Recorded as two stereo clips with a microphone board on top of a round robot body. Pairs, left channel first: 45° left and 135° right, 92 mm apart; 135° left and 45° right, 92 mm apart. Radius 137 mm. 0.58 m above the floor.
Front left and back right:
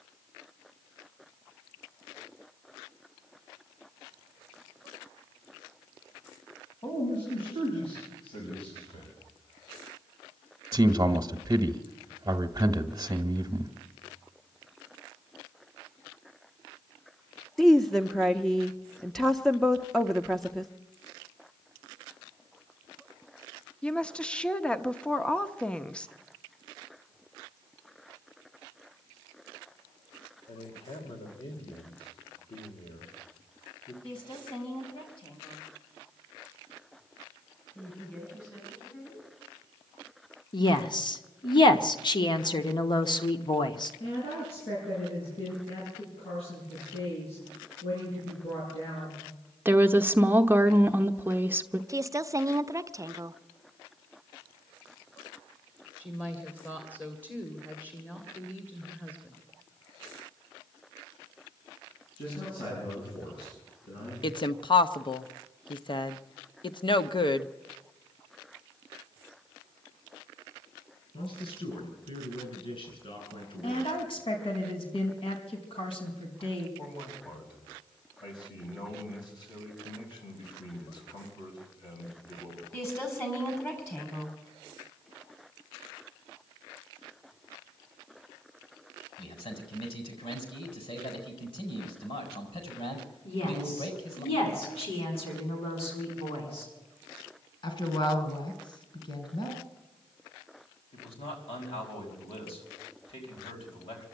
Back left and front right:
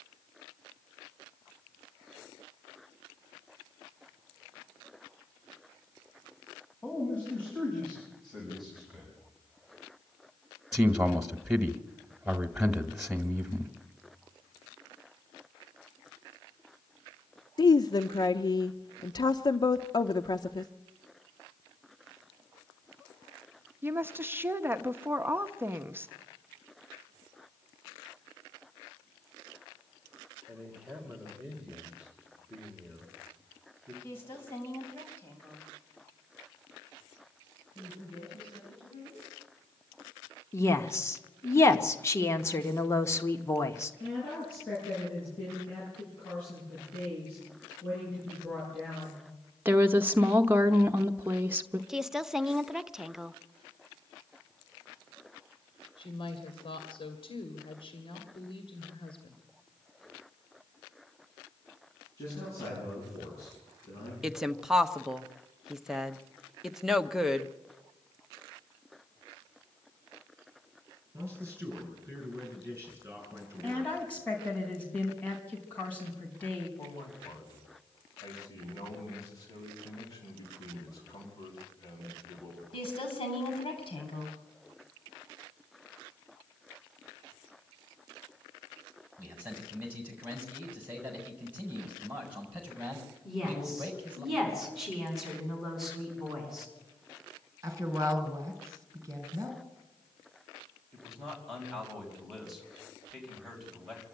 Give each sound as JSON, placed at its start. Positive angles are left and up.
{"t": 6.8, "sound": "a man speaking", "azimuth_deg": 60, "distance_m": 7.0}
{"t": 10.7, "sound": "a man speaking", "azimuth_deg": -115, "distance_m": 1.3}
{"t": 17.6, "sound": "a woman speaking", "azimuth_deg": 130, "distance_m": 0.8}
{"t": 23.8, "sound": "a woman speaking", "azimuth_deg": -20, "distance_m": 1.0}
{"t": 30.5, "sound": "a man speaking", "azimuth_deg": 35, "distance_m": 2.5}
{"t": 34.0, "sound": "a woman speaking", "azimuth_deg": 70, "distance_m": 5.5}
{"t": 37.7, "sound": "a woman speaking", "azimuth_deg": 105, "distance_m": 9.5}
{"t": 40.5, "sound": "a woman speaking", "azimuth_deg": 75, "distance_m": 1.4}
{"t": 44.0, "sound": "a woman speaking", "azimuth_deg": 60, "distance_m": 9.5}
{"t": 49.6, "sound": "a woman speaking", "azimuth_deg": -90, "distance_m": 1.0}
{"t": 51.9, "sound": "a woman speaking", "azimuth_deg": -125, "distance_m": 0.9}
{"t": 56.0, "sound": "a woman speaking", "azimuth_deg": 115, "distance_m": 2.0}
{"t": 62.2, "sound": "a man speaking", "azimuth_deg": 75, "distance_m": 9.0}
{"t": 64.2, "sound": "a woman speaking", "azimuth_deg": 40, "distance_m": 1.1}
{"t": 71.1, "sound": "a man speaking", "azimuth_deg": 20, "distance_m": 8.5}
{"t": 73.6, "sound": "a woman speaking", "azimuth_deg": 60, "distance_m": 5.0}
{"t": 76.8, "sound": "a man speaking", "azimuth_deg": 85, "distance_m": 5.0}
{"t": 82.7, "sound": "a woman speaking", "azimuth_deg": 110, "distance_m": 5.5}
{"t": 89.2, "sound": "a man speaking", "azimuth_deg": 25, "distance_m": 4.5}
{"t": 93.2, "sound": "a woman speaking", "azimuth_deg": 40, "distance_m": 7.5}
{"t": 97.6, "sound": "a woman speaking", "azimuth_deg": 15, "distance_m": 3.5}
{"t": 100.9, "sound": "a man speaking", "azimuth_deg": 45, "distance_m": 5.5}